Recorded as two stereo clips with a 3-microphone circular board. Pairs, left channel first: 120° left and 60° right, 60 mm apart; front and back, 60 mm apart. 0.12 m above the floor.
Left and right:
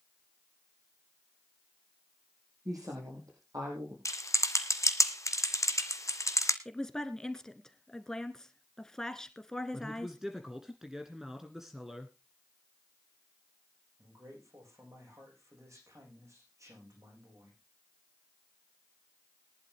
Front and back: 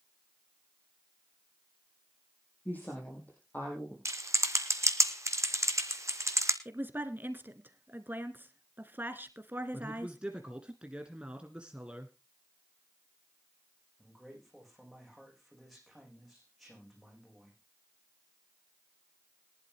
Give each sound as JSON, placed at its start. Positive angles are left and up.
{"t": 2.6, "sound": "a woman speaking", "azimuth_deg": -60, "distance_m": 5.0}
{"t": 4.0, "sound": "typing on a keyboard", "azimuth_deg": 150, "distance_m": 1.1}
{"t": 6.7, "sound": "a woman speaking", "azimuth_deg": -170, "distance_m": 1.5}
{"t": 9.7, "sound": "a man speaking", "azimuth_deg": -135, "distance_m": 1.5}
{"t": 14.0, "sound": "a man speaking", "azimuth_deg": -85, "distance_m": 9.0}